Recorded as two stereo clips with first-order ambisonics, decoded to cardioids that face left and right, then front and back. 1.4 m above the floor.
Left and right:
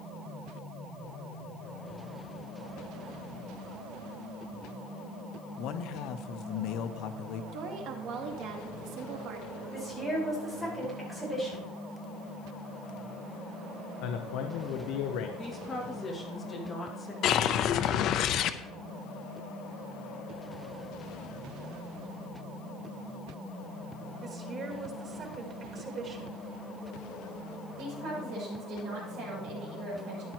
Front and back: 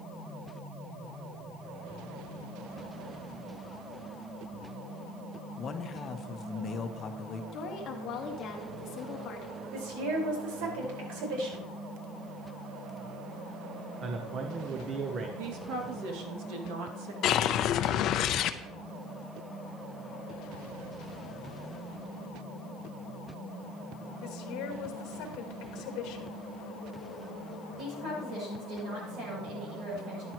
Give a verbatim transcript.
One half of the male population. Story of Wally Dad with the Simple Heart. This year was the second exhibition. An appointment would be arranged. These propositions did not say. This year was the second exhibition. These propositions did not sound in the ear of French.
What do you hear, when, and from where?
5.6 s a man speaking: 60° left, 0.9 m
7.5 s a woman speaking: 55° right, 1.8 m
9.7 s a woman speaking: 175° right, 4.5 m
14.0 s a man speaking: 120° left, 0.8 m
15.4 s a woman speaking: 170° left, 2 m
17.2 s a whoosh: 45° left, 0.6 m
24.2 s a woman speaking: 35° right, 2 m
27.8 s a woman speaking: 135° right, 7 m